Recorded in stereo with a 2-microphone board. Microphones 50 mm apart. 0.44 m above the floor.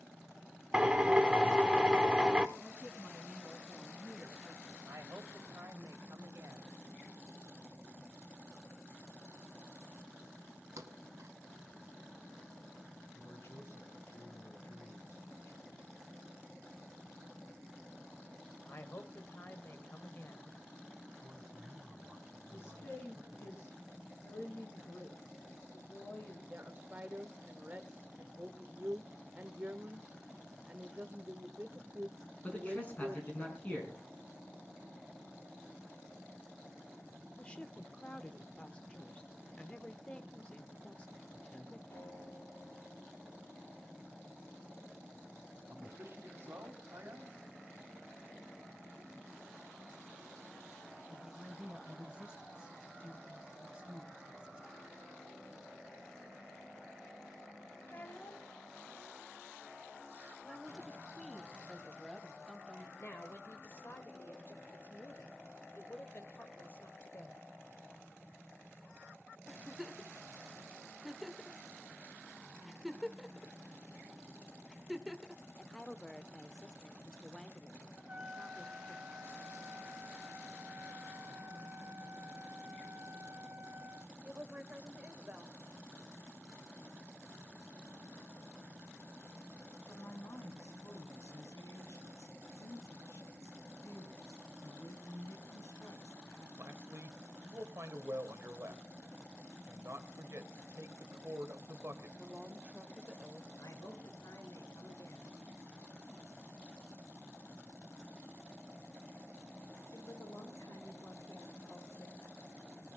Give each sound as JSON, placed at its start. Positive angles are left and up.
{"t": 0.7, "sound": "a drill", "side_deg": -20, "distance_m": 1.3}
{"t": 2.6, "sound": "a woman speaking", "side_deg": -20, "distance_m": 6.0}
{"t": 4.8, "sound": "a man speaking", "side_deg": -60, "distance_m": 2.0}
{"t": 10.8, "sound": "a thud", "side_deg": -75, "distance_m": 1.4}
{"t": 13.1, "sound": "a man speaking", "side_deg": 55, "distance_m": 4.0}
{"t": 18.7, "sound": "a man speaking", "side_deg": 45, "distance_m": 1.9}
{"t": 21.2, "sound": "a man speaking", "side_deg": -15, "distance_m": 4.0}
{"t": 22.5, "sound": "a man speaking", "side_deg": 55, "distance_m": 6.0}
{"t": 26.5, "sound": "a woman speaking", "side_deg": -35, "distance_m": 1.0}
{"t": 32.4, "sound": "a man speaking", "side_deg": 30, "distance_m": 6.0}
{"t": 37.4, "sound": "a woman speaking", "side_deg": 20, "distance_m": 1.4}
{"t": 41.9, "sound": "a guitar", "side_deg": 50, "distance_m": 9.5}
{"t": 45.7, "sound": "a man speaking", "side_deg": -50, "distance_m": 3.0}
{"t": 51.1, "sound": "a man speaking", "side_deg": -20, "distance_m": 2.0}
{"t": 57.9, "sound": "a child speaking", "side_deg": 45, "distance_m": 1.8}
{"t": 60.4, "sound": "a woman speaking", "side_deg": 10, "distance_m": 3.0}
{"t": 63.0, "sound": "a woman speaking", "side_deg": 45, "distance_m": 1.5}
{"t": 69.5, "sound": "a giggle", "side_deg": -5, "distance_m": 1.4}
{"t": 75.6, "sound": "a woman speaking", "side_deg": 15, "distance_m": 1.0}
{"t": 78.0, "sound": "a trumpet", "side_deg": -35, "distance_m": 1.9}
{"t": 84.2, "sound": "a woman speaking", "side_deg": -35, "distance_m": 1.5}
{"t": 89.9, "sound": "a woman speaking", "side_deg": 65, "distance_m": 4.0}
{"t": 96.6, "sound": "a man speaking", "side_deg": -55, "distance_m": 1.6}
{"t": 102.2, "sound": "a woman speaking", "side_deg": -25, "distance_m": 1.8}
{"t": 103.6, "sound": "a man speaking", "side_deg": 80, "distance_m": 6.0}
{"t": 109.9, "sound": "a woman speaking", "side_deg": 80, "distance_m": 7.5}